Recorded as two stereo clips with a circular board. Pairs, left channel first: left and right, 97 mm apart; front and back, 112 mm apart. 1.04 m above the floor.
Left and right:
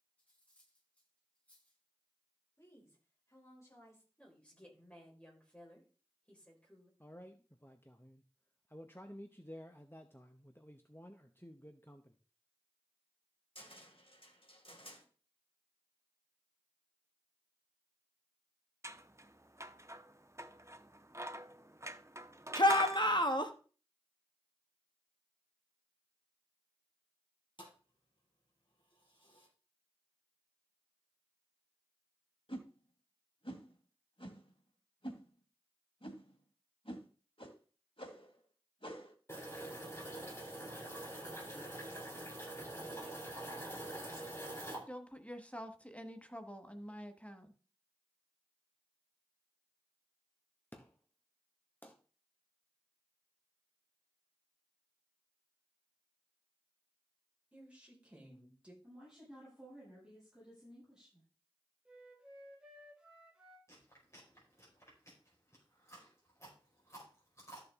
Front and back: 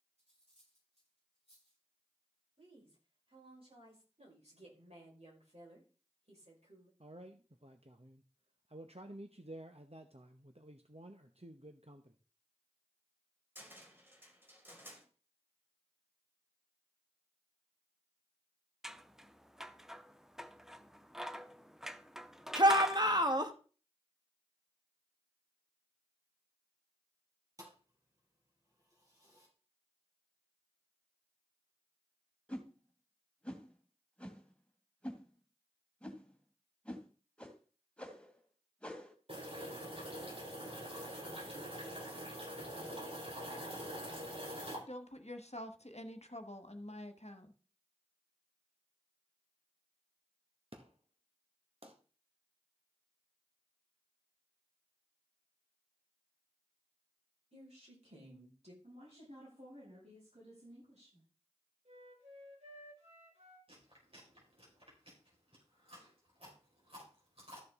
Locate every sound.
0.2 s cutlery clinking: 165° left, 6.5 m
2.6 s a woman speaking: 150° left, 5 m
4.2 s a woman speaking: 165° left, 4.5 m
7.0 s a man speaking: 155° left, 0.8 m
13.6 s a cupboard door: 110° left, 2 m
18.8 s scissors: 100° right, 0.5 m
22.6 s a shout: 130° left, 1.2 m
27.6 s a thud: 120° left, 3 m
32.5 s a whoosh: 80° left, 1.6 m
39.3 s boiling: 155° left, 9 m
44.9 s a woman speaking: 10° left, 1.2 m
50.7 s an explosion: 160° left, 1.6 m
57.5 s a woman speaking: 170° right, 4.5 m
58.8 s a woman speaking: 175° right, 6.5 m
61.9 s a flute: 170° right, 3.5 m
63.7 s chewing: 150° left, 4.5 m